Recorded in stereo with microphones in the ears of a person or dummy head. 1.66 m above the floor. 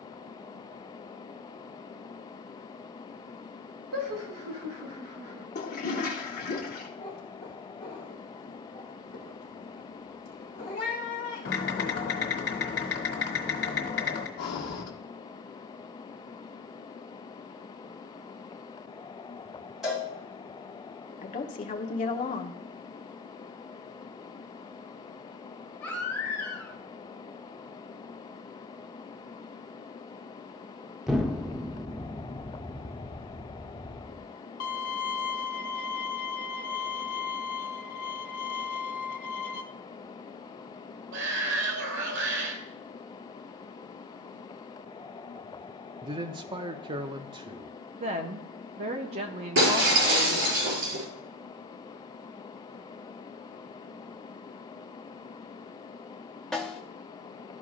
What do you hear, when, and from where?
3.9 s laughter: 70° right (ahead or behind), 2.5 m; by 5.5 s 40° right (ahead or behind), 3.5 m
5.5 s a toilet flushing: 40° left (ahead or behind), 1.2 m
7.0 s a cat meowing: 30° left (ahead or behind), 2.5 m
11.4 s typing on a keyboard: 55° left (ahead or behind), 1.4 m
14.4 s breathing: 55° left (ahead or behind), 1.2 m
19.8 s a cowbell: centre (ahead or behind), 3.5 m
21.2 s a woman speaking: 35° left (ahead or behind), 0.9 m
25.8 s a baby crying: 5° left (ahead or behind), 3 m
31.1 s an explosion: centre (ahead or behind), 0.5 m
34.6 s a violin: 45° left (ahead or behind), 0.8 m
41.1 s a shout: 65° right (ahead or behind), 0.9 m
46.0 s a man speaking: 20° right (ahead or behind), 0.6 m
48.0 s a woman speaking: 35° right (ahead or behind), 0.9 m
49.5 s breaking glass: 65° right (ahead or behind), 3.5 m
56.5 s a snare drum: centre (ahead or behind), 0.6 m